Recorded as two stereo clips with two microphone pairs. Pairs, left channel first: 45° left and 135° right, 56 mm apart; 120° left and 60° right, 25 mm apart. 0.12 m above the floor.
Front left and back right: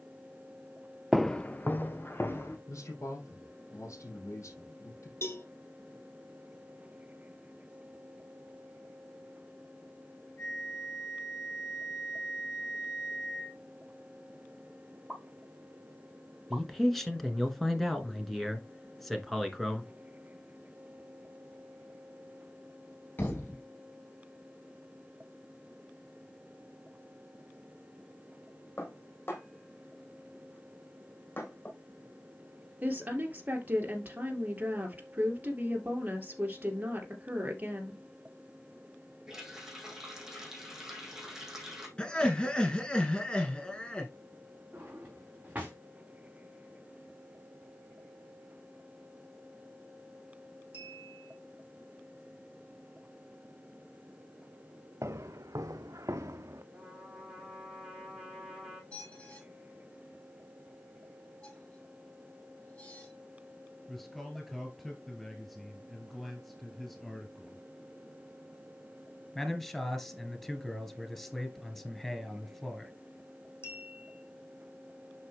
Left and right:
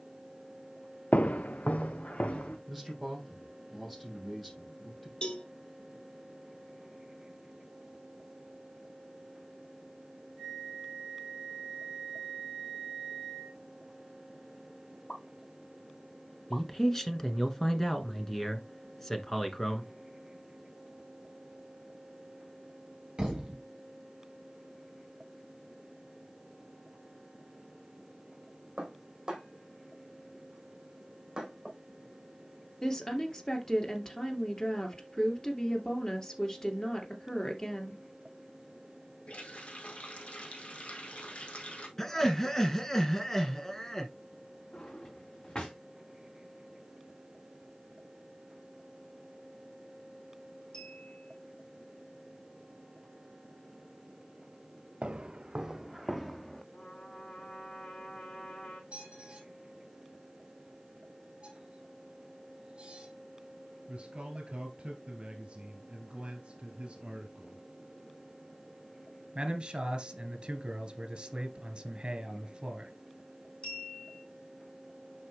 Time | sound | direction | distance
1.1 | footsteps | 145° left | 0.5 m
2.7 | a man speaking | 30° left | 3.5 m
5.2 | a cowbell | 70° left | 2.5 m
10.4 | a flute | 25° left | 5 m
15.1 | a pop | 135° left | 4.5 m
16.5 | a man speaking | 130° left | 1.4 m
23.2 | a thud | 10° right | 5 m
28.8 | dishes clattering | 5° right | 4 m
32.8 | a woman speaking | 175° left | 2.5 m
39.3 | a running tap | 140° left | 3.5 m
42.0 | laughter | 85° left | 1.3 m
44.7 | a drawer | 160° left | 3 m
50.7 | a clink | 165° left | 4 m
55.0 | footsteps | 110° right | 1.0 m
56.7 | a trumpet | 145° left | 5.5 m
58.9 | a squeak | 20° right | 3 m
63.9 | a man speaking | 45° right | 1.7 m
69.3 | a man speaking | 40° right | 2 m
73.6 | a clink | 85° left | 3.5 m